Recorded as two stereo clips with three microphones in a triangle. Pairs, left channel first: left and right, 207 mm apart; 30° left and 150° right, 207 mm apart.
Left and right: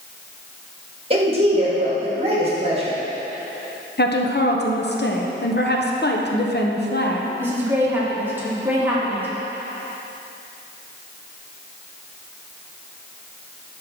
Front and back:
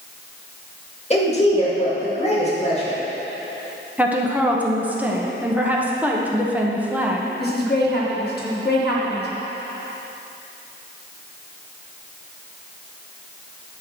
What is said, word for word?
Indeed, it will. The greatest pleasure. Captain Carleton will stay, and perhaps fight to defend the flag. This is great happiness to me. Great happiness.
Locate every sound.
1.1 s a woman speaking: 30° right, 1.9 m
4.0 s a woman speaking: 130° left, 1.0 m
7.4 s a woman speaking: 10° right, 2 m